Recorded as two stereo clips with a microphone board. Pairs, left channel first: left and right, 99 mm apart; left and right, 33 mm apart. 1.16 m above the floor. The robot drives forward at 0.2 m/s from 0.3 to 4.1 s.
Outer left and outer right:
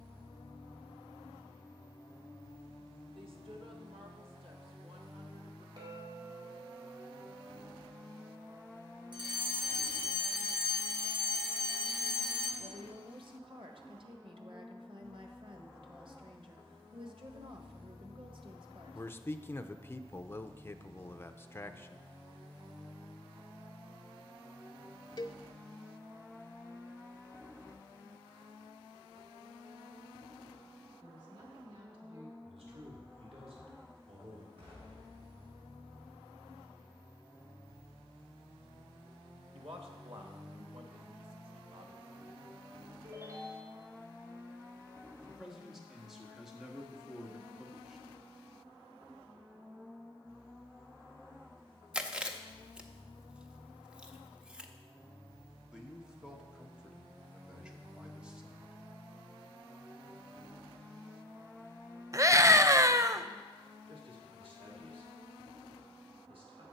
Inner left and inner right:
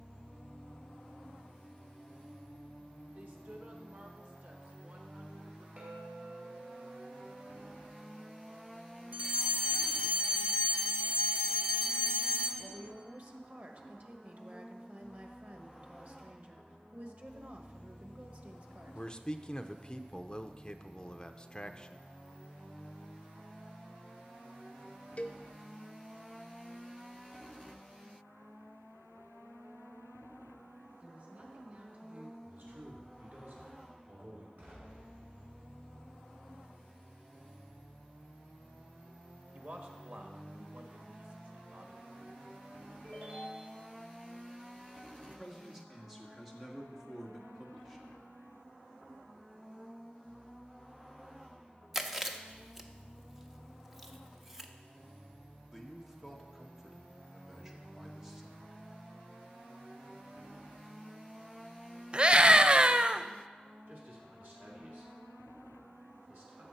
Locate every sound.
3.1 s a woman speaking: 60° right (ahead or behind), 1.7 m; by 5.7 s 65° right (ahead or behind), 1.7 m
5.8 s a clink: 50° right (ahead or behind), 3.5 m
9.1 s a fire alarm: 45° right (ahead or behind), 1.3 m
12.6 s a woman speaking: 55° right (ahead or behind), 1.3 m
18.9 s a man speaking: 25° left (ahead or behind), 0.6 m
25.2 s a cowbell: 40° left (ahead or behind), 0.6 m
31.0 s a woman speaking: 55° right (ahead or behind), 3 m
32.5 s a man speaking: 80° right, 2.5 m
34.6 s an explosion: 60° right (ahead or behind), 5.5 m
39.5 s a man speaking: 65° right (ahead or behind), 1.7 m
43.0 s a ringtone: 30° right (ahead or behind), 3 m
45.2 s a man speaking: 5° right (ahead or behind), 1.9 m
51.9 s chewing: 10° right (ahead or behind), 0.8 m
55.7 s a man speaking: 10° right (ahead or behind), 1.4 m
62.1 s a scream: 35° right (ahead or behind), 0.6 m
63.9 s a man speaking: 70° right (ahead or behind), 3.5 m